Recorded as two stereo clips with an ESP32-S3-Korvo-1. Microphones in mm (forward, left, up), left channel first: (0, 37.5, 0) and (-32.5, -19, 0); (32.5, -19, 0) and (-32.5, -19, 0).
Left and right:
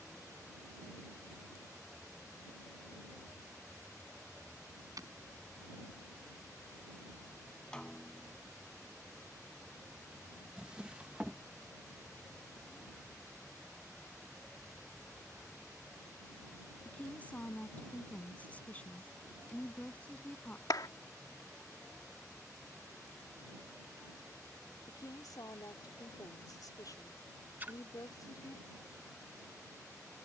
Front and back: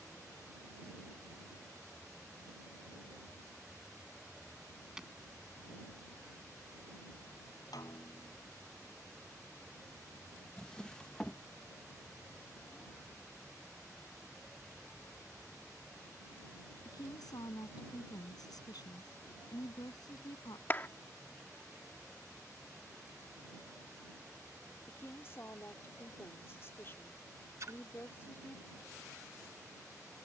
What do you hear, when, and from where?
5.0 s breaking glass: 100° right
7.7 s a snare drum: 15° right
10.6 s a drawer: 65° right
16.9 s a woman speaking: 5° right
20.7 s a clap: 55° left
24.9 s a woman speaking: 50° left
27.6 s a splash: 170° right